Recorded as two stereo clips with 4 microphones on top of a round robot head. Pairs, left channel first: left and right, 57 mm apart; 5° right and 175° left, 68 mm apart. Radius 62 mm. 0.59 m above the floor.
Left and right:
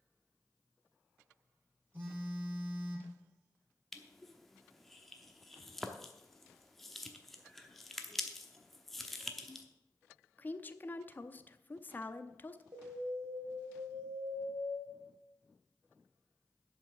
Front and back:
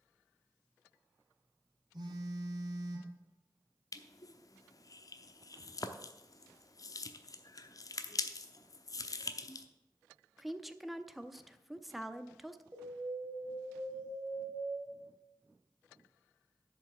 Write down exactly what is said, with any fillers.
Cream chicken on toast, fruit salad, toast.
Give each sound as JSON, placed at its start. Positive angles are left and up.
{"t": 1.9, "sound": "a phone buzzing", "azimuth_deg": -145, "distance_m": 4.5}
{"t": 3.9, "sound": "crushing", "azimuth_deg": 0, "distance_m": 0.9}
{"t": 10.4, "sound": "a woman speaking", "azimuth_deg": 90, "distance_m": 0.8}
{"t": 12.7, "sound": "an alarm", "azimuth_deg": -120, "distance_m": 3.0}